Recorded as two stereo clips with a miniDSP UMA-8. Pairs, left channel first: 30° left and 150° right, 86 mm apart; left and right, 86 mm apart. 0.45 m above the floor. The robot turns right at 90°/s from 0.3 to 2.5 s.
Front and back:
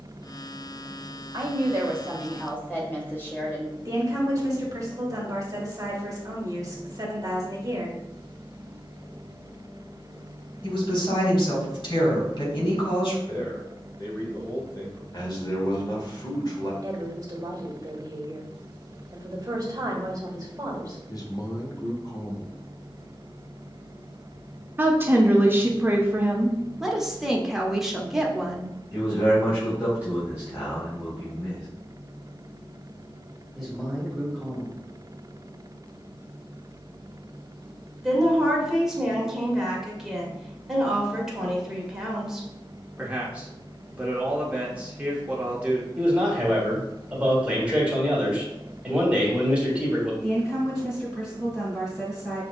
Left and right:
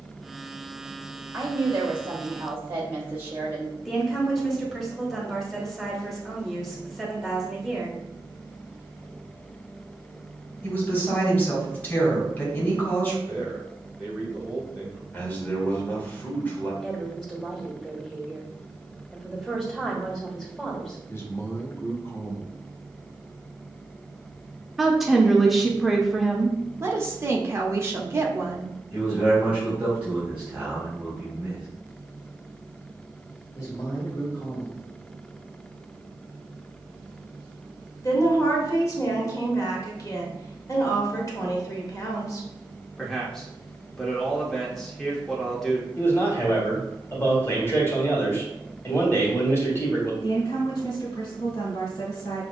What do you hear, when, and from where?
1.3 s a woman speaking: 140° right, 2 m; by 3.8 s 35° right, 2 m
3.9 s a woman speaking: straight behind, 1.5 m
10.6 s a woman speaking: 20° left, 2.0 m
13.3 s a man speaking: 15° right, 2.0 m
15.1 s a man speaking: 30° left, 1.6 m
16.8 s a woman speaking: straight behind, 1.3 m
21.1 s a man speaking: 45° left, 0.9 m
24.8 s a woman speaking: 175° right, 0.8 m
26.8 s a woman speaking: 70° right, 0.8 m
28.9 s a man speaking: 20° right, 2.5 m
33.5 s a man speaking: 120° left, 1.7 m
38.0 s a woman speaking: 125° left, 1.4 m
43.0 s a man speaking: 165° left, 0.7 m
46.0 s a man speaking: 140° left, 1.7 m
50.2 s a woman speaking: 125° left, 1.7 m